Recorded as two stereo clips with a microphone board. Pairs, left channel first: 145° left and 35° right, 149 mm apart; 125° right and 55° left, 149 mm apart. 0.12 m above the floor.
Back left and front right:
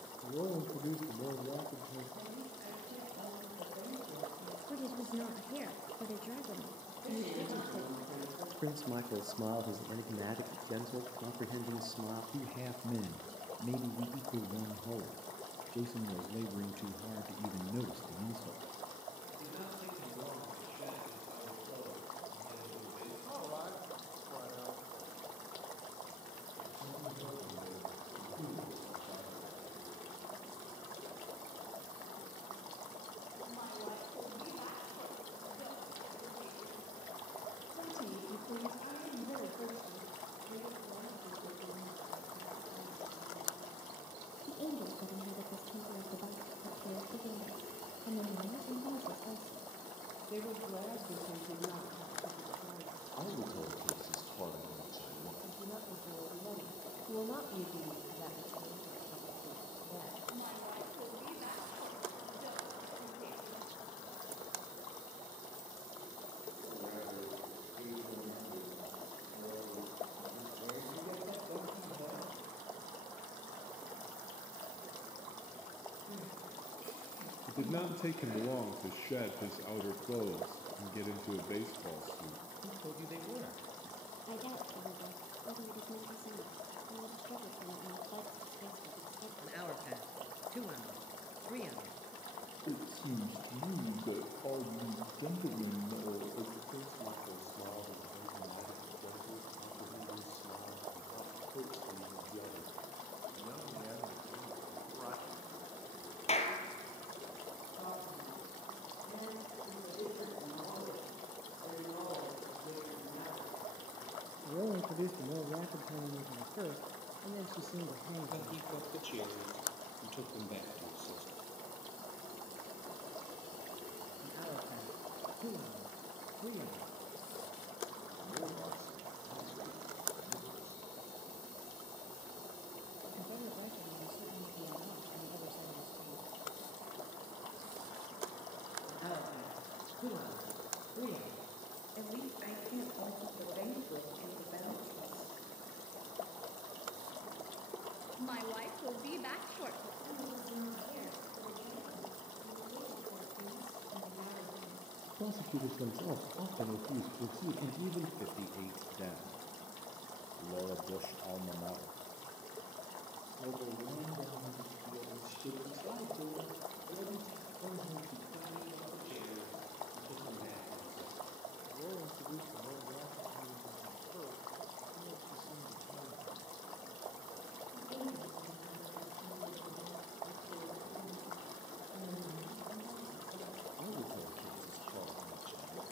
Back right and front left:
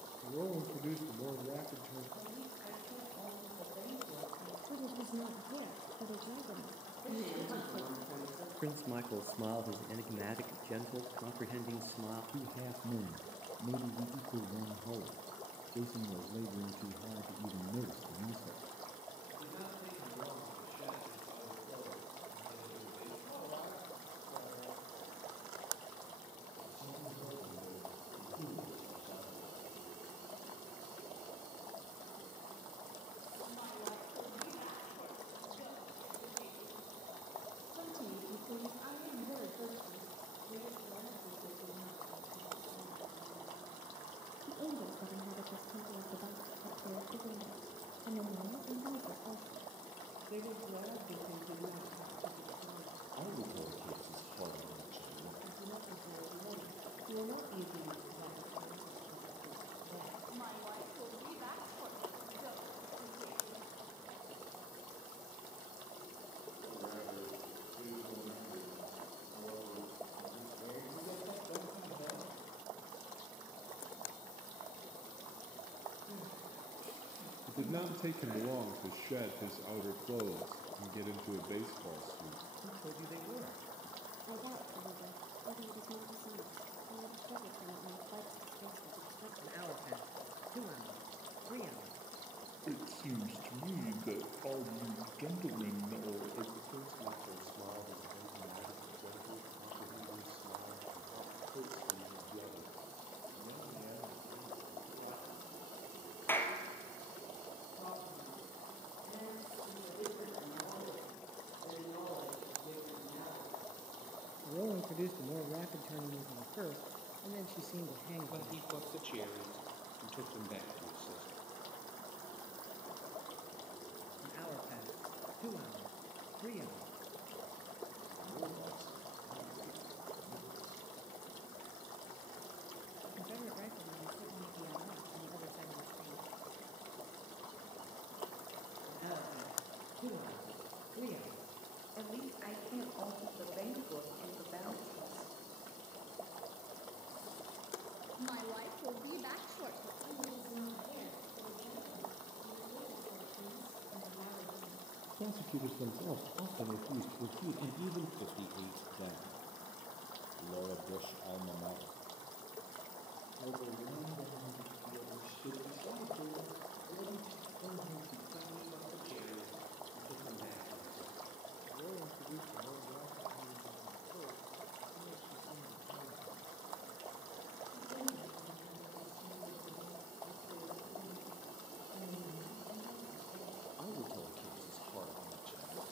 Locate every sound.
0.2 s a man speaking: 155° left, 1.6 m
2.1 s a woman speaking: 25° right, 5 m
4.7 s a woman speaking: 65° left, 1.3 m
7.0 s a woman speaking: 45° right, 4.5 m
8.6 s a man speaking: 5° right, 1.4 m
12.3 s a man speaking: 50° left, 1.4 m
19.3 s a man speaking: 5° right, 7 m
23.2 s a man speaking: 120° right, 3.5 m
26.6 s a man speaking: 80° right, 9.5 m
33.5 s a woman speaking: 160° right, 7 m
37.7 s a woman speaking: 115° left, 5 m
40.5 s a woman speaking: 25° right, 4 m
44.5 s a woman speaking: 115° left, 1.8 m
50.3 s a woman speaking: 70° left, 3 m
53.2 s a man speaking: 85° left, 3.5 m
55.4 s a woman speaking: 70° left, 3 m
60.3 s a woman speaking: 10° right, 5 m
66.6 s a man speaking: 55° right, 8.5 m
70.6 s a man speaking: 80° right, 4.5 m
76.1 s crying: 20° right, 6 m
77.5 s a man speaking: 95° left, 1.2 m
82.6 s a man speaking: 15° left, 1.6 m
84.3 s a woman speaking: 110° left, 2.0 m
89.4 s a man speaking: 60° left, 1.7 m
92.7 s a man speaking: 145° left, 1.7 m
96.7 s a man speaking: 105° left, 3.5 m
103.3 s a man speaking: 50° left, 5 m
106.3 s a clap: 165° left, 1.6 m
107.8 s a man speaking: 165° right, 6.5 m
114.5 s a man speaking: 35° right, 1.2 m
118.3 s a man speaking: 155° left, 2.5 m
124.2 s a man speaking: 55° right, 1.9 m
128.2 s a man speaking: 35° left, 4 m
133.1 s a woman speaking: 10° right, 1.6 m
138.9 s a man speaking: 80° left, 3.5 m
142.0 s a woman speaking: 150° left, 5 m
148.2 s a woman speaking: 80° left, 1.5 m
150.1 s a woman speaking: 75° right, 7 m
155.2 s a man speaking: 15° left, 1.7 m
158.2 s a man speaking: 150° right, 1.4 m
163.4 s a man speaking: 100° right, 4 m
168.3 s a man speaking: 45° right, 5.5 m
171.7 s a man speaking: 155° right, 2.5 m
177.7 s a woman speaking: 15° left, 9.5 m
183.8 s a man speaking: 40° right, 2.5 m